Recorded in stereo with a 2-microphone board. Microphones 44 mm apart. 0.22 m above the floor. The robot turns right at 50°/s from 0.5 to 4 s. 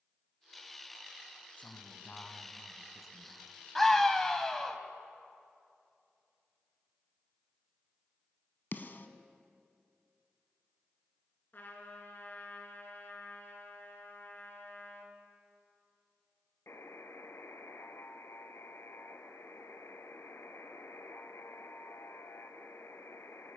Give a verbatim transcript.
Oh, dai, no, che schifo.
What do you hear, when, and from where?
1.6 s a man speaking: 115° left, 2.0 m; by 3.5 s 145° right, 2.0 m
3.8 s a scream: 5° left (ahead or behind), 1.3 m; by 4.8 s 10° left (ahead or behind), 1.3 m
8.7 s a snare drum: 50° left (ahead or behind), 1.1 m
11.5 s a trumpet: 45° left (ahead or behind), 3 m
16.7 s a buzzer: 80° left, 1.0 m